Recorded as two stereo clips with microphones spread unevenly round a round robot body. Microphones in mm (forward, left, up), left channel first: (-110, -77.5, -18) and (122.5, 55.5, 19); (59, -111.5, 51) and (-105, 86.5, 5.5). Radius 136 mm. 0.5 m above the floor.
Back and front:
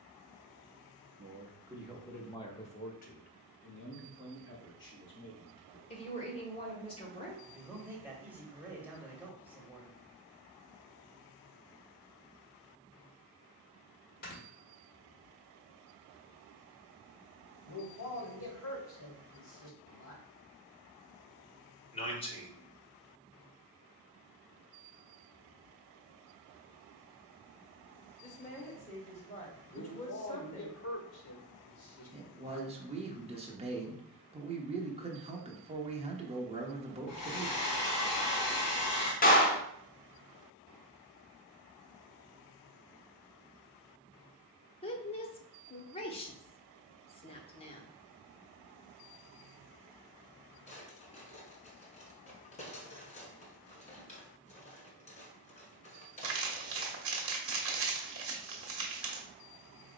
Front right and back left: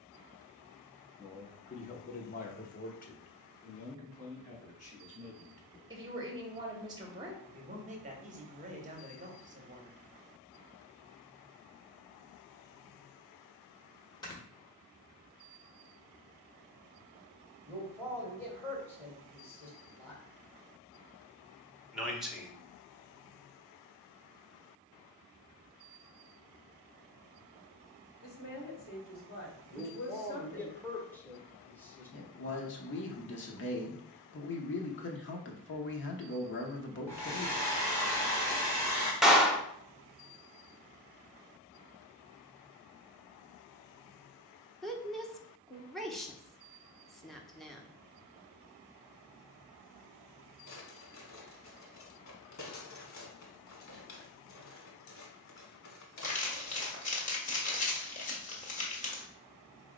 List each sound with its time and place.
1.2 s a man speaking: 25° left, 0.7 m; by 5.8 s 115° right, 2.5 m
5.9 s a woman speaking: 170° left, 0.9 m
7.4 s a man speaking: 120° left, 0.9 m
14.2 s snoring: 130° right, 1.5 m
17.6 s a man speaking: 135° right, 1.7 m
21.9 s a man speaking: 165° right, 1.0 m
28.2 s a woman speaking: 100° right, 1.7 m
29.7 s a man speaking: 140° right, 1.2 m
32.1 s a man speaking: 35° right, 0.9 m
37.1 s a hair dryer: 130° right, 2.5 m
39.2 s a clap: 155° right, 0.8 m
44.8 s a woman speaking: 155° right, 0.7 m
50.7 s a drawer: 85° right, 1.3 m
56.2 s crumpling: 10° left, 1.2 m